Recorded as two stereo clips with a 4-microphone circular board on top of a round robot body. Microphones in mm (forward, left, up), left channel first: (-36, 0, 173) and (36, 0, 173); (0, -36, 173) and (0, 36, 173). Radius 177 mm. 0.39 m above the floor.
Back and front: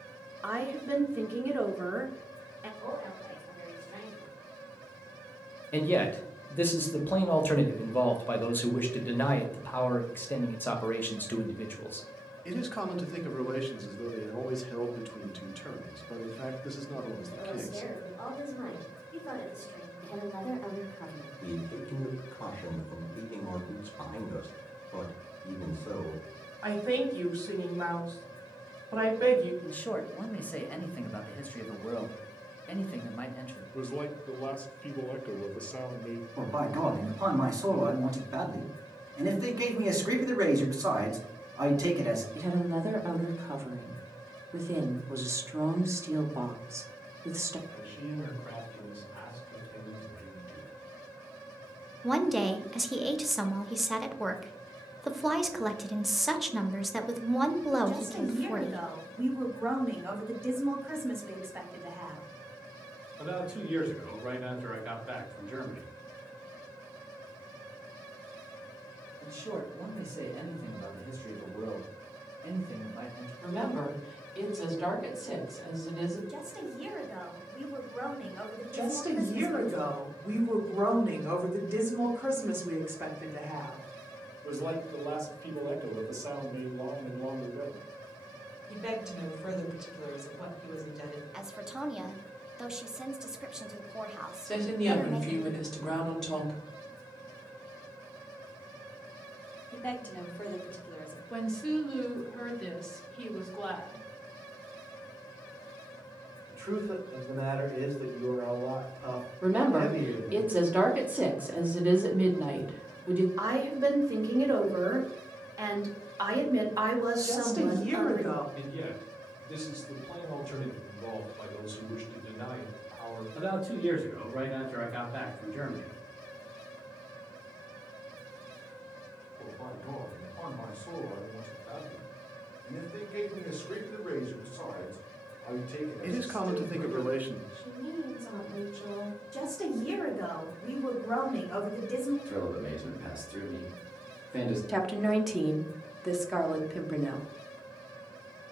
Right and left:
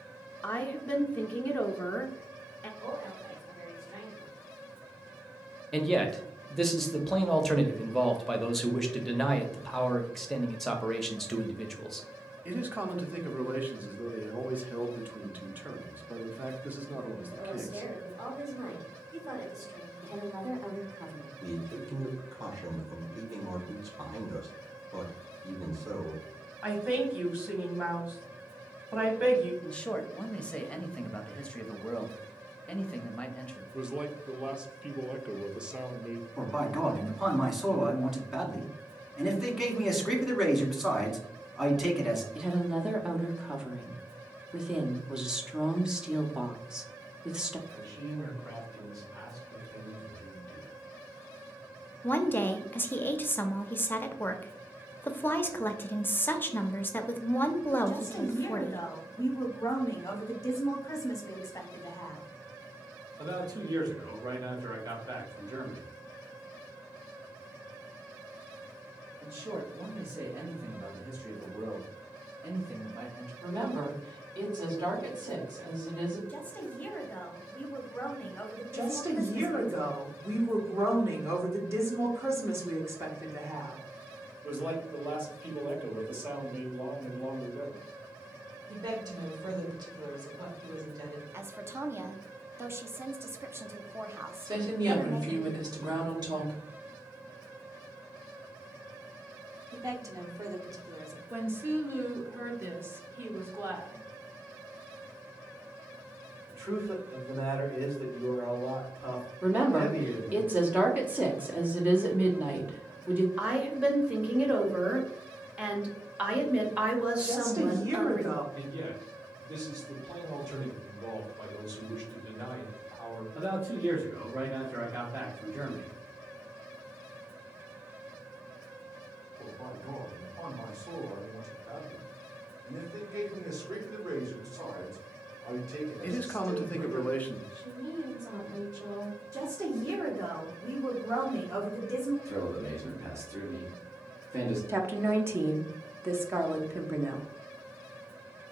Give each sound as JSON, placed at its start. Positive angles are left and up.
{"t": 0.4, "sound": "a woman speaking", "azimuth_deg": -30, "distance_m": 0.9}
{"t": 2.8, "sound": "a woman speaking", "azimuth_deg": 40, "distance_m": 2.5}
{"t": 5.7, "sound": "a man speaking", "azimuth_deg": -175, "distance_m": 0.8}
{"t": 12.4, "sound": "a man speaking", "azimuth_deg": 105, "distance_m": 1.1}
{"t": 17.3, "sound": "a woman speaking", "azimuth_deg": 125, "distance_m": 2.5}
{"t": 20.0, "sound": "a woman speaking", "azimuth_deg": 125, "distance_m": 1.2}
{"t": 21.4, "sound": "a man speaking", "azimuth_deg": 120, "distance_m": 1.9}
{"t": 26.6, "sound": "a woman speaking", "azimuth_deg": 25, "distance_m": 2.0}
{"t": 29.6, "sound": "a man speaking", "azimuth_deg": -145, "distance_m": 0.9}
{"t": 33.7, "sound": "a man speaking", "azimuth_deg": 145, "distance_m": 0.8}
{"t": 36.4, "sound": "a man speaking", "azimuth_deg": 5, "distance_m": 1.5}
{"t": 42.4, "sound": "a woman speaking", "azimuth_deg": 15, "distance_m": 1.0}
{"t": 47.7, "sound": "a man speaking", "azimuth_deg": 60, "distance_m": 2.5}
{"t": 52.0, "sound": "a woman speaking", "azimuth_deg": -85, "distance_m": 0.8}
{"t": 57.9, "sound": "a woman speaking", "azimuth_deg": -55, "distance_m": 1.2}
{"t": 63.2, "sound": "a man speaking", "azimuth_deg": 75, "distance_m": 1.4}
{"t": 69.2, "sound": "a man speaking", "azimuth_deg": 45, "distance_m": 2.5}
{"t": 73.4, "sound": "a woman speaking", "azimuth_deg": 85, "distance_m": 2.0}
{"t": 76.3, "sound": "a woman speaking", "azimuth_deg": -70, "distance_m": 1.4}
{"t": 78.7, "sound": "a woman speaking", "azimuth_deg": 50, "distance_m": 1.9}
{"t": 84.4, "sound": "a man speaking", "azimuth_deg": 30, "distance_m": 1.7}
{"t": 88.7, "sound": "a woman speaking", "azimuth_deg": 80, "distance_m": 1.8}
{"t": 91.3, "sound": "a woman speaking", "azimuth_deg": 75, "distance_m": 0.8}
{"t": 94.5, "sound": "a woman speaking", "azimuth_deg": 95, "distance_m": 1.8}
{"t": 99.7, "sound": "a woman speaking", "azimuth_deg": 115, "distance_m": 1.2}
{"t": 101.3, "sound": "a woman speaking", "azimuth_deg": 110, "distance_m": 1.4}
{"t": 106.5, "sound": "a man speaking", "azimuth_deg": 40, "distance_m": 1.9}
{"t": 109.4, "sound": "a woman speaking", "azimuth_deg": 45, "distance_m": 1.4}
{"t": 113.4, "sound": "a woman speaking", "azimuth_deg": 20, "distance_m": 1.5}
{"t": 117.2, "sound": "a woman speaking", "azimuth_deg": 105, "distance_m": 1.7}
{"t": 118.5, "sound": "a man speaking", "azimuth_deg": 105, "distance_m": 1.7}
{"t": 123.3, "sound": "a man speaking", "azimuth_deg": 70, "distance_m": 1.5}
{"t": 129.4, "sound": "a man speaking", "azimuth_deg": 115, "distance_m": 1.5}
{"t": 136.0, "sound": "a man speaking", "azimuth_deg": -45, "distance_m": 0.9}
{"t": 137.5, "sound": "a woman speaking", "azimuth_deg": 105, "distance_m": 2.5}
{"t": 139.3, "sound": "a woman speaking", "azimuth_deg": 100, "distance_m": 1.8}
{"t": 142.2, "sound": "a man speaking", "azimuth_deg": 65, "distance_m": 1.5}
{"t": 144.7, "sound": "a woman speaking", "azimuth_deg": 85, "distance_m": 1.1}